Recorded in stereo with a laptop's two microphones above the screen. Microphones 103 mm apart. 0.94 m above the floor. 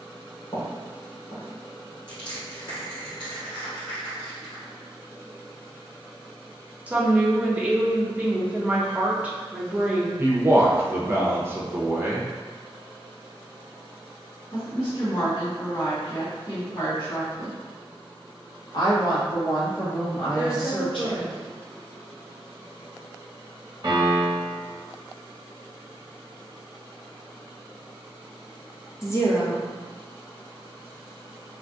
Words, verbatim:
Some new and alien thing within my heart, my brain. He walked the balance of the way. "Hasn't Mister Marmon arrived yet?" he inquired sharply. "I want the one for whom I am searching." Zero.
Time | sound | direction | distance
0.5 | footsteps | 35° left (ahead or behind) | 1.6 m
2.1 | crushing | 55° left (ahead or behind) | 1.4 m
6.9 | a woman speaking | 15° right (ahead or behind) | 0.6 m
10.2 | a man speaking | 25° right (ahead or behind) | 0.7 m
14.5 | a woman speaking | 45° left (ahead or behind) | 1.2 m
18.7 | a woman speaking | 60° left (ahead or behind) | 1.2 m
20.4 | a woman speaking | 30° left (ahead or behind) | 0.9 m
23.8 | a piano | 45° right (ahead or behind) | 1.2 m
29.0 | a woman speaking | 30° left (ahead or behind) | 0.6 m